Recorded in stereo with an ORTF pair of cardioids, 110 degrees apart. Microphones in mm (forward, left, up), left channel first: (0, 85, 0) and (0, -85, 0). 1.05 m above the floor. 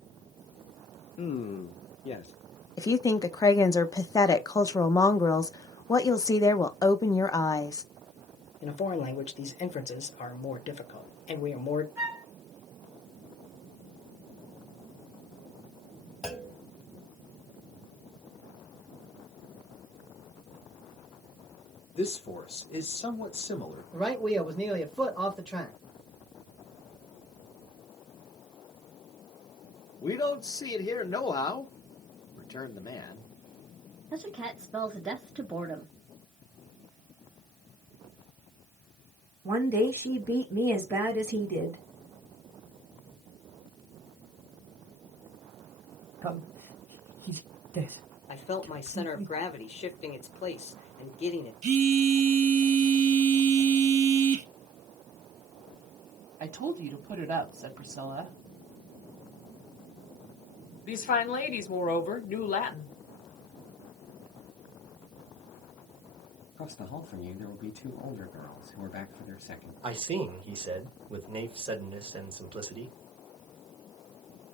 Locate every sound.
1.2 s a man speaking: 40° left, 0.5 m
2.8 s a woman speaking: 20° left, 0.5 m
8.6 s a man speaking: 45° left, 0.9 m
12.0 s a flute: 20° right, 1.2 m
16.2 s a clunk: 5° left, 1.1 m
22.0 s a man speaking: 35° left, 1.0 m
23.9 s a man speaking: straight ahead, 0.9 m
30.0 s a man speaking: 25° left, 0.7 m
34.1 s a woman speaking: 15° right, 0.8 m
39.5 s a woman speaking: 20° right, 1.3 m
46.2 s a man speaking: 25° right, 1.3 m
48.3 s a man speaking: 40° left, 0.9 m
51.6 s a phone buzzing: 45° right, 1.1 m
56.4 s a woman speaking: 40° right, 1.2 m
60.9 s a woman speaking: 55° left, 1.0 m
66.6 s a man speaking: 65° left, 0.8 m
69.8 s a man speaking: 35° right, 1.1 m